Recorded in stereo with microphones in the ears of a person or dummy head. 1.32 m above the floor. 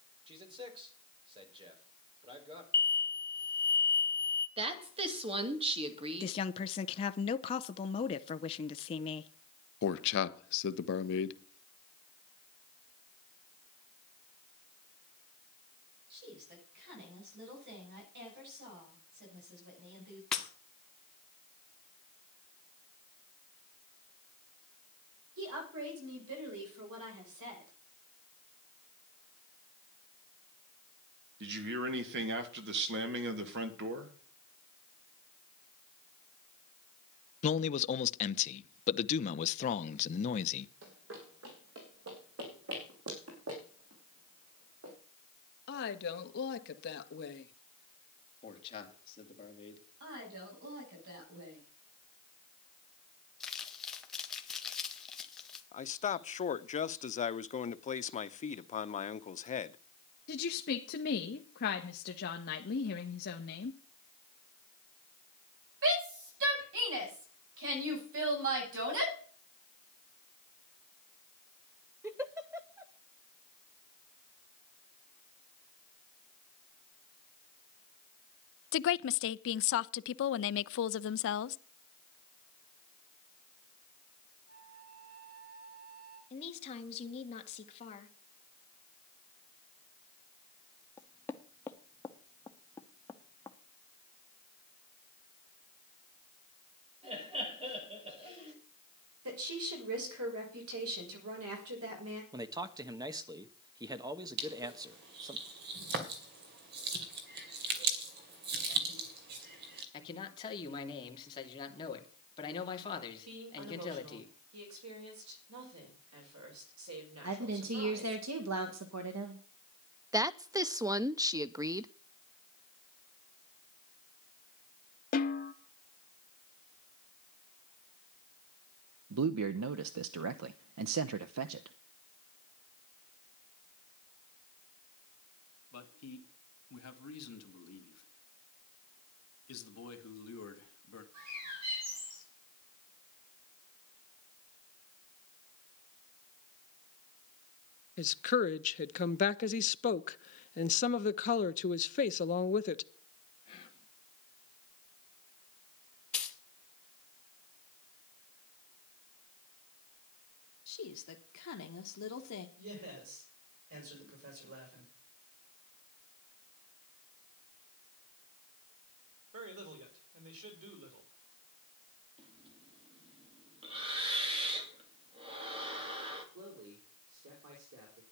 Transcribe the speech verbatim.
She's at six, said Jeff, but I've got... That's this one, she agreed. This young person can have no possible motive for wishing to see me. Poor chap, said the barmaid. She's the cunningest little thing I ever saw, said Missus Whitney enthused. He upbraids me bitterly for what I have said. Did you hear anything after the slamming of the front door? Smolny was almost empty, but the Duma was thronged and noisy. I don't like it that way. Poor chap, said the barmaid. I don't like it that way. I stopped short just as I was going to place my feet upon my uncle's head. Did you speak to me? Cried Mister John Knightley, hearing his own name. Mister Penis! Can you fill my donut? It's a great mistake being soft to people when they make fools of themselves. In these times, you need not seek far. That she should risk her reputation to run after that man. When they talked to him nicely, he had always a good answer. Some... I cannot tell you my name since I do not know it, but I know my father's and can tell it to you. He experienced nothing at first, save natural I've been in two surprise. years there too, Blount supported him. That's this one, she agreed. Bluebeard noticed this directly and sent her to fetch it. But he, we have reason to believe, is the boy who lured Bert. His courage had come back as he spoke, and some of the color to his face along with it. She's the cunningest little thing. Yes, answered the professor, laughing. Very little yet, and they should do little. Slowly, step by step,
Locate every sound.
0.3 s a man speaking: 25° right (ahead or behind), 4 m
2.7 s an explosion: 15° left (ahead or behind), 0.5 m
4.6 s a woman speaking: 30° right (ahead or behind), 2.5 m
6.2 s a woman speaking: 30° left (ahead or behind), 0.7 m
9.8 s a man speaking: 60° left (ahead or behind), 0.8 m
16.1 s a woman speaking: 55° right (ahead or behind), 7.5 m
20.3 s breaking glass: 5° left (ahead or behind), 2 m
25.4 s a woman speaking: 70° right (ahead or behind), 7 m
31.4 s a man speaking: 60° right (ahead or behind), 2 m
37.4 s a man speaking: 40° left (ahead or behind), 0.7 m
40.8 s running footsteps: 65° right (ahead or behind), 3.5 m; by 44.9 s 80° right, 7.5 m
45.7 s a woman speaking: 55° left (ahead or behind), 1.6 m
48.4 s a man speaking: 30° left (ahead or behind), 3 m
50.0 s a woman speaking: 75° right (ahead or behind), 8.5 m
53.4 s crumpling: 5° left (ahead or behind), 1.8 m
55.7 s a man speaking: 35° left (ahead or behind), 0.7 m
60.3 s a woman speaking: 55° left (ahead or behind), 1.3 m
65.8 s a shout: 70° right (ahead or behind), 8 m
72.0 s a giggle: 10° right (ahead or behind), 0.9 m
78.7 s a woman speaking: 65° left (ahead or behind), 0.6 m
84.5 s a flute: 75° right (ahead or behind), 8 m
86.3 s a woman speaking: 35° left (ahead or behind), 1.9 m
91.0 s knocking: 15° left (ahead or behind), 1.1 m
97.0 s laughter: 30° right (ahead or behind), 6.5 m
99.2 s a woman speaking: 75° right (ahead or behind), 5.5 m
102.3 s a man speaking: 20° right (ahead or behind), 1.1 m
104.4 s crushing: 55° right (ahead or behind), 2 m
109.9 s a man speaking: 25° left (ahead or behind), 3 m
113.2 s a woman speaking: 85° right, 5.5 m
117.2 s a woman speaking: 75° right (ahead or behind), 1.6 m
120.1 s a woman speaking: 10° right (ahead or behind), 0.5 m
125.1 s a snare drum: 45° left (ahead or behind), 0.8 m
129.1 s a man speaking: 80° right, 0.6 m
135.7 s a man speaking: 85° left, 2 m
141.1 s a bird: 80° right, 7.5 m
148.0 s a woman speaking: 40° left (ahead or behind), 0.6 m
153.4 s whispering: 25° left (ahead or behind), 1.4 m
156.1 s a dropped coin: 10° left (ahead or behind), 1.3 m
160.7 s a woman speaking: 80° left, 1.4 m
162.6 s a man speaking: 75° right (ahead or behind), 6.5 m
169.3 s a man speaking: 65° right (ahead or behind), 3.5 m
172.2 s breathing: 25° right (ahead or behind), 3 m
176.3 s a man speaking: 70° right (ahead or behind), 3.5 m